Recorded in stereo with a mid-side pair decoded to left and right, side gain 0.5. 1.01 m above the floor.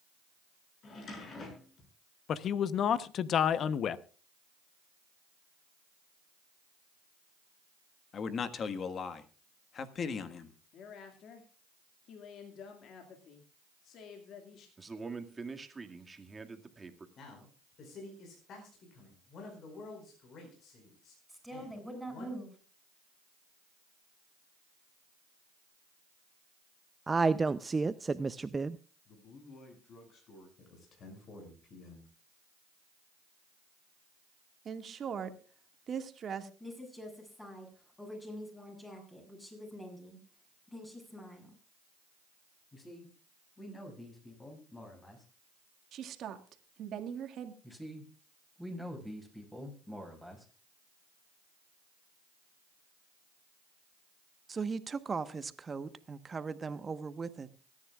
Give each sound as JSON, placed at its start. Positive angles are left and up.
{"t": 0.8, "sound": "a drawer", "azimuth_deg": 50, "distance_m": 6.5}
{"t": 2.3, "sound": "a man speaking", "azimuth_deg": 55, "distance_m": 0.9}
{"t": 8.1, "sound": "a man speaking", "azimuth_deg": 50, "distance_m": 1.5}
{"t": 10.7, "sound": "a woman speaking", "azimuth_deg": 65, "distance_m": 2.0}
{"t": 14.8, "sound": "a man speaking", "azimuth_deg": -25, "distance_m": 2.0}
{"t": 17.2, "sound": "a man speaking", "azimuth_deg": 60, "distance_m": 4.5}
{"t": 21.3, "sound": "a woman speaking", "azimuth_deg": 0, "distance_m": 7.5}
{"t": 27.1, "sound": "a woman speaking", "azimuth_deg": -20, "distance_m": 0.5}
{"t": 29.1, "sound": "a man speaking", "azimuth_deg": 55, "distance_m": 8.0}
{"t": 30.6, "sound": "a man speaking", "azimuth_deg": 50, "distance_m": 6.0}
{"t": 34.6, "sound": "a woman speaking", "azimuth_deg": -45, "distance_m": 1.9}
{"t": 36.6, "sound": "a woman speaking", "azimuth_deg": 15, "distance_m": 8.0}
{"t": 42.7, "sound": "a man speaking", "azimuth_deg": 25, "distance_m": 7.5}
{"t": 45.9, "sound": "a woman speaking", "azimuth_deg": -60, "distance_m": 1.8}
{"t": 47.6, "sound": "a man speaking", "azimuth_deg": 10, "distance_m": 6.5}
{"t": 54.5, "sound": "a woman speaking", "azimuth_deg": -30, "distance_m": 1.1}